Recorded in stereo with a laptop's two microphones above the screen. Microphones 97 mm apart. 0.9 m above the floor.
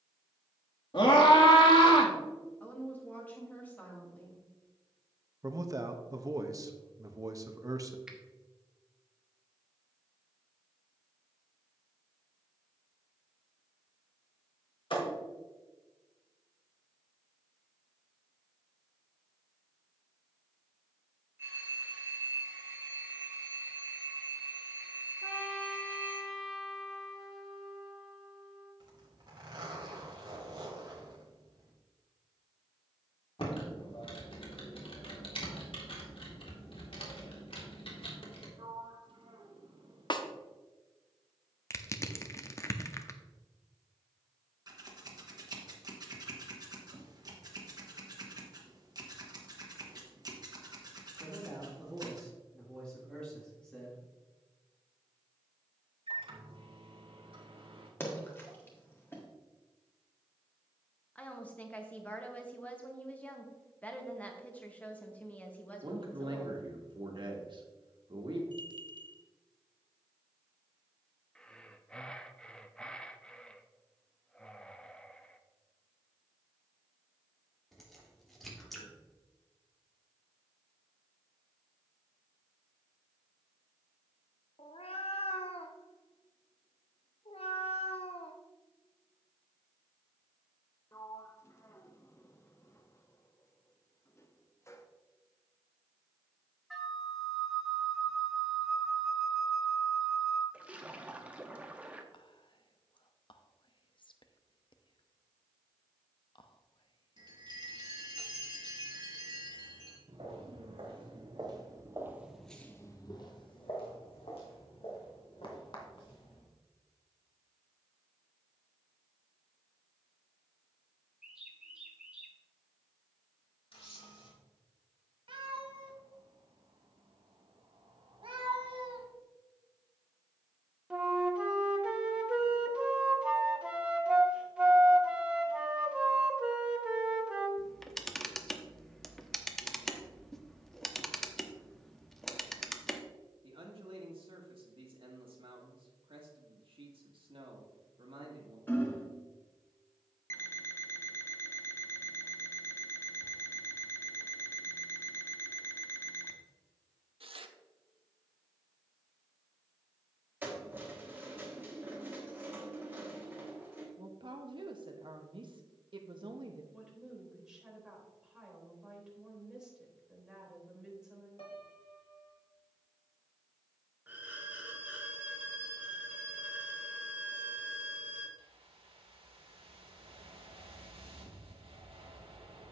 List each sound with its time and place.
0.9 s a scream: 55° left (ahead or behind), 2 m
2.6 s a woman speaking: 20° left (ahead or behind), 3.5 m
5.4 s a man speaking: 35° right (ahead or behind), 0.7 m
8.1 s a finger snap: 5° right (ahead or behind), 1.6 m
14.9 s a thud: 60° left (ahead or behind), 1.7 m
21.4 s a phone ringing: 25° right (ahead or behind), 3.5 m
25.2 s a trumpet: centre (ahead or behind), 2 m
28.8 s a zipper: 45° right (ahead or behind), 3 m
33.4 s typing on a keyboard: 65° left (ahead or behind), 2 m
38.6 s a sliding door: 60° right (ahead or behind), 1.3 m
40.1 s a snare drum: 50° left (ahead or behind), 0.6 m
41.7 s crushing: 30° left (ahead or behind), 0.5 m
44.7 s scissors: 45° right (ahead or behind), 1.3 m
51.2 s a man speaking: 10° left (ahead or behind), 2.5 m
56.1 s a microwave: 65° right (ahead or behind), 2 m
58.0 s a splash: 20° left (ahead or behind), 1.3 m
61.1 s a woman speaking: 15° left (ahead or behind), 1.1 m
65.8 s a man speaking: 55° right (ahead or behind), 1.6 m
68.5 s a bell: 55° right (ahead or behind), 0.6 m
71.3 s breathing: 10° left (ahead or behind), 0.7 m
77.7 s a crack: 5° left (ahead or behind), 3.5 m
84.6 s a cat meowing: 85° left, 0.6 m
90.9 s a sliding door: 30° left (ahead or behind), 0.8 m
96.7 s a flute: centre (ahead or behind), 1.0 m
100.5 s a splash: 15° right (ahead or behind), 1.0 m
102.1 s whispering: 55° left (ahead or behind), 0.8 m
107.2 s a chime: 50° right (ahead or behind), 2 m
110.1 s footsteps: 65° right (ahead or behind), 3.5 m; by 116.4 s 80° left, 5.5 m
115.4 s a crack: 60° left (ahead or behind), 2 m
121.2 s a bird: 10° right (ahead or behind), 1.9 m
123.7 s a camera shutter: 70° left (ahead or behind), 2.5 m
125.3 s a cat meowing: 65° right (ahead or behind), 1.6 m
130.9 s a flute: 10° right (ahead or behind), 1.3 m
137.6 s a camera shutter: 5° left (ahead or behind), 0.9 m
143.4 s a man speaking: 60° right (ahead or behind), 1.8 m
148.7 s hammering: 20° left (ahead or behind), 0.9 m
150.3 s an alarm clock: 30° left (ahead or behind), 0.8 m
157.2 s tearing paper: 70° right (ahead or behind), 0.7 m
160.4 s keys jangling: 20° right (ahead or behind), 1.4 m
164.0 s a woman speaking: 55° right (ahead or behind), 1.1 m
166.7 s a woman speaking: 5° right (ahead or behind), 3.5 m
171.4 s a piano: 65° left (ahead or behind), 1.4 m
174.1 s a violin: 20° right (ahead or behind), 1.1 m
178.4 s a whoosh: 70° right (ahead or behind), 1.9 m